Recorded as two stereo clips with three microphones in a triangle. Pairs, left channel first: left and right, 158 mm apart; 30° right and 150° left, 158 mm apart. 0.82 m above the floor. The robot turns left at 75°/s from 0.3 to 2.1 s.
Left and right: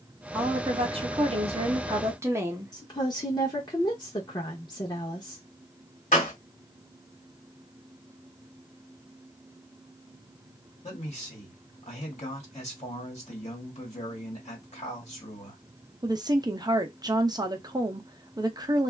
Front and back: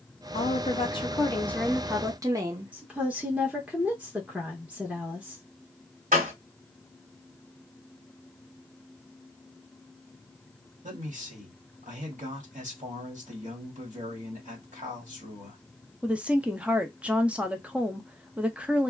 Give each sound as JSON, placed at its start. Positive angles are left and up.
{"t": 0.3, "sound": "a woman speaking", "azimuth_deg": -20, "distance_m": 0.9}
{"t": 2.7, "sound": "a woman speaking", "azimuth_deg": 80, "distance_m": 0.8}
{"t": 6.1, "sound": "a gunshot", "azimuth_deg": 120, "distance_m": 1.6}
{"t": 10.8, "sound": "a man speaking", "azimuth_deg": 125, "distance_m": 1.8}
{"t": 16.0, "sound": "a woman speaking", "azimuth_deg": -130, "distance_m": 0.6}